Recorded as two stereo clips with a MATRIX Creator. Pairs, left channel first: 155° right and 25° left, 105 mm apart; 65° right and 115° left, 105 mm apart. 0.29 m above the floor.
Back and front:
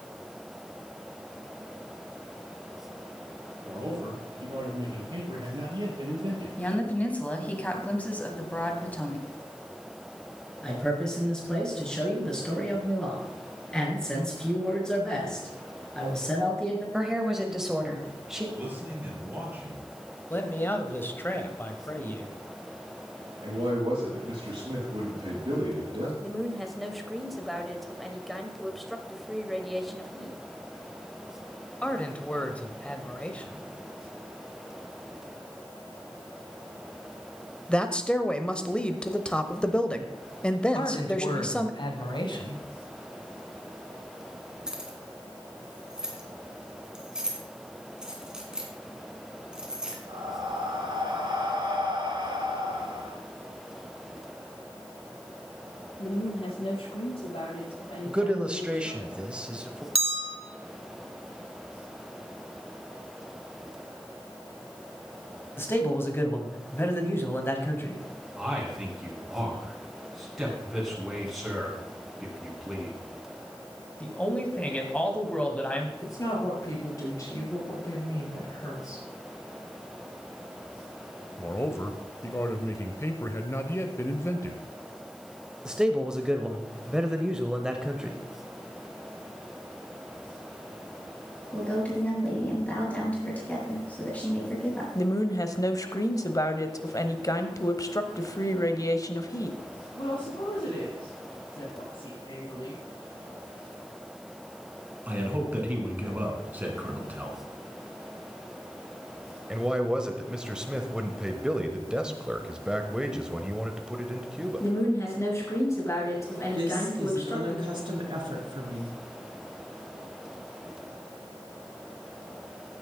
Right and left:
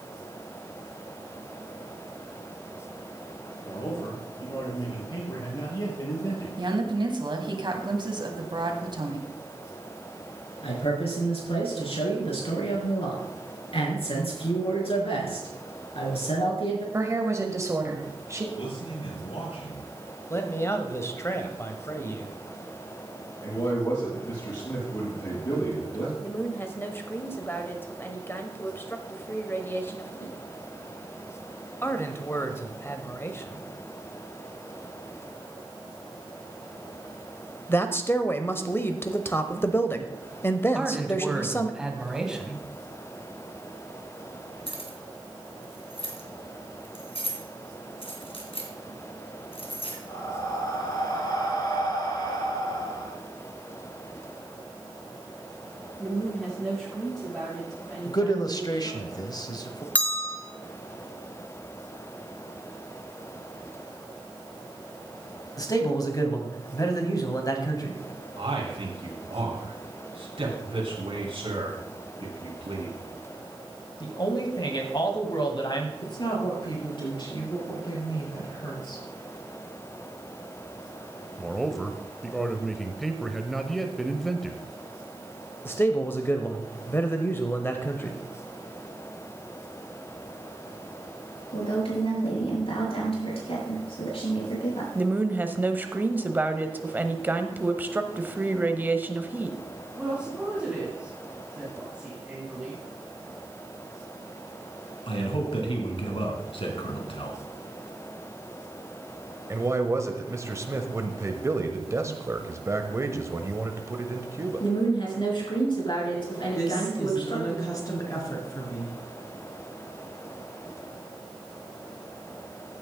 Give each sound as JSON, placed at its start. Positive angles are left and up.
{"t": 3.6, "sound": "a man speaking", "azimuth_deg": -35, "distance_m": 5.5}
{"t": 6.6, "sound": "a woman speaking", "azimuth_deg": 130, "distance_m": 2.0}
{"t": 10.6, "sound": "a man speaking", "azimuth_deg": -75, "distance_m": 4.5}
{"t": 16.9, "sound": "a woman speaking", "azimuth_deg": 105, "distance_m": 1.6}
{"t": 18.6, "sound": "a man speaking", "azimuth_deg": -50, "distance_m": 5.5}
{"t": 20.3, "sound": "a man speaking", "azimuth_deg": -105, "distance_m": 1.4}
{"t": 23.4, "sound": "a man speaking", "azimuth_deg": -20, "distance_m": 7.5}
{"t": 26.2, "sound": "a woman speaking", "azimuth_deg": -70, "distance_m": 1.4}
{"t": 31.8, "sound": "a man speaking", "azimuth_deg": -95, "distance_m": 1.1}
{"t": 37.7, "sound": "a woman speaking", "azimuth_deg": -95, "distance_m": 0.9}
{"t": 40.8, "sound": "a man speaking", "azimuth_deg": -165, "distance_m": 1.7}
{"t": 44.7, "sound": "keys jangling", "azimuth_deg": -60, "distance_m": 2.5}
{"t": 50.1, "sound": "breathing", "azimuth_deg": -20, "distance_m": 2.0}
{"t": 56.0, "sound": "a woman speaking", "azimuth_deg": -160, "distance_m": 6.5}
{"t": 58.1, "sound": "a man speaking", "azimuth_deg": -55, "distance_m": 1.3}
{"t": 60.0, "sound": "a bell", "azimuth_deg": 10, "distance_m": 1.2}
{"t": 65.6, "sound": "a man speaking", "azimuth_deg": -100, "distance_m": 2.0}
{"t": 68.4, "sound": "a man speaking", "azimuth_deg": 110, "distance_m": 3.5}
{"t": 74.0, "sound": "a man speaking", "azimuth_deg": -85, "distance_m": 2.0}
{"t": 76.0, "sound": "a woman speaking", "azimuth_deg": -105, "distance_m": 5.0}
{"t": 81.4, "sound": "a man speaking", "azimuth_deg": -155, "distance_m": 1.0}
{"t": 85.7, "sound": "a man speaking", "azimuth_deg": -50, "distance_m": 0.9}
{"t": 91.5, "sound": "a woman speaking", "azimuth_deg": -85, "distance_m": 6.0}
{"t": 95.0, "sound": "a woman speaking", "azimuth_deg": 175, "distance_m": 1.1}
{"t": 100.0, "sound": "a woman speaking", "azimuth_deg": -175, "distance_m": 2.5}
{"t": 105.1, "sound": "a man speaking", "azimuth_deg": -50, "distance_m": 2.5}
{"t": 109.5, "sound": "a man speaking", "azimuth_deg": 100, "distance_m": 1.1}
{"t": 114.6, "sound": "a woman speaking", "azimuth_deg": -100, "distance_m": 4.5}
{"t": 116.5, "sound": "a woman speaking", "azimuth_deg": -15, "distance_m": 3.5}